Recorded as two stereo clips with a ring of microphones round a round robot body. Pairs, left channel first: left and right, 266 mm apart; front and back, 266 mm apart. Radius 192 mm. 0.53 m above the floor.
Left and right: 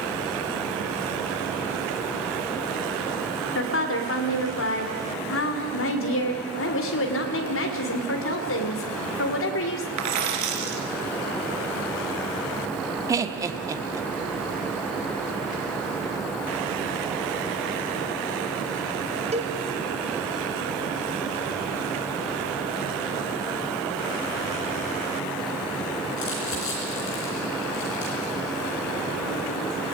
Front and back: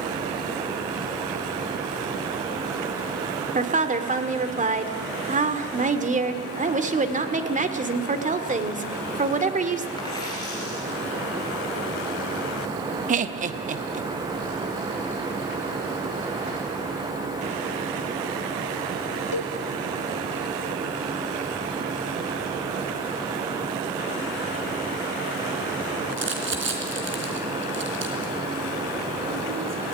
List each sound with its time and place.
3.5 s a woman speaking: 120° left, 2 m
10.0 s a dropped coin: 80° right, 2.5 m
13.1 s laughter: 155° right, 0.8 m
19.3 s a cowbell: 25° right, 2.5 m
26.1 s crumpling: 135° left, 3.5 m